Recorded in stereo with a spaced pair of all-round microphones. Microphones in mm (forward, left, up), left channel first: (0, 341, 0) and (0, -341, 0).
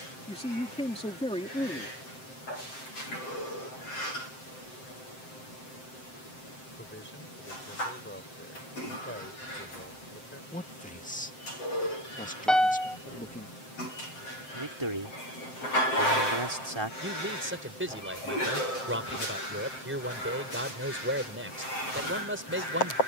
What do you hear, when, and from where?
0.3 s a man speaking: 10° left (ahead or behind)
6.8 s a man speaking: 15° left (ahead or behind)
10.5 s a man speaking: 10° left (ahead or behind)
12.5 s a piano: centre (ahead or behind)
14.5 s a man speaking: 40° right (ahead or behind)
17.0 s a man speaking: 15° right (ahead or behind)